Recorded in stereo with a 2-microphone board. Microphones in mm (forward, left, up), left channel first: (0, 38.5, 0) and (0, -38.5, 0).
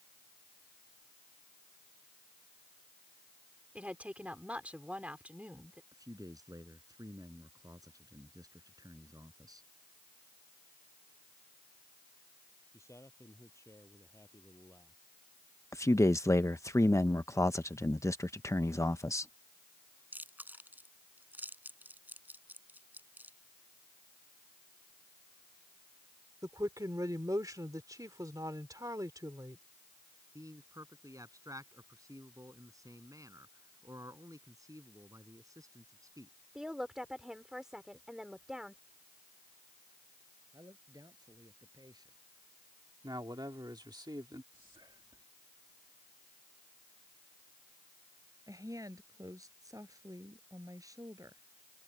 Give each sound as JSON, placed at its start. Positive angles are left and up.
{"t": 3.8, "sound": "a woman speaking", "side_deg": -20}
{"t": 5.9, "sound": "a man speaking", "side_deg": -50}
{"t": 12.7, "sound": "a man speaking", "side_deg": 40}
{"t": 15.7, "sound": "a man speaking", "side_deg": 40}
{"t": 20.1, "sound": "chewing", "side_deg": -20}
{"t": 26.4, "sound": "a woman speaking", "side_deg": -50}
{"t": 30.4, "sound": "a man speaking", "side_deg": -45}
{"t": 36.5, "sound": "a woman speaking", "side_deg": -10}
{"t": 40.5, "sound": "a man speaking", "side_deg": -55}
{"t": 43.0, "sound": "a man speaking", "side_deg": -60}
{"t": 44.5, "sound": "whispering", "side_deg": -75}
{"t": 48.5, "sound": "a woman speaking", "side_deg": -45}